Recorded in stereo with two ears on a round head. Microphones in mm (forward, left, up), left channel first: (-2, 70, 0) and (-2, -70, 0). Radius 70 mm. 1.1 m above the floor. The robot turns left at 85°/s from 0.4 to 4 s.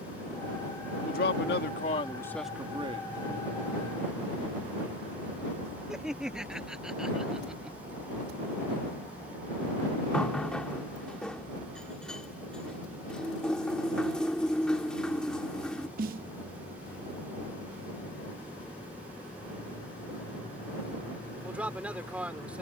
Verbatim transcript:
We'll drop another car on the Reseska Bridge. We'll drop another car on the Reseska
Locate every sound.
1.0 s a man speaking: 120° left; by 3.1 s 55° right
5.9 s laughter: 5° right (ahead or behind)
10.1 s a running tap: 5° left (ahead or behind)
16.0 s a snare drum: 65° right (ahead or behind)
21.4 s a man speaking: 10° right (ahead or behind)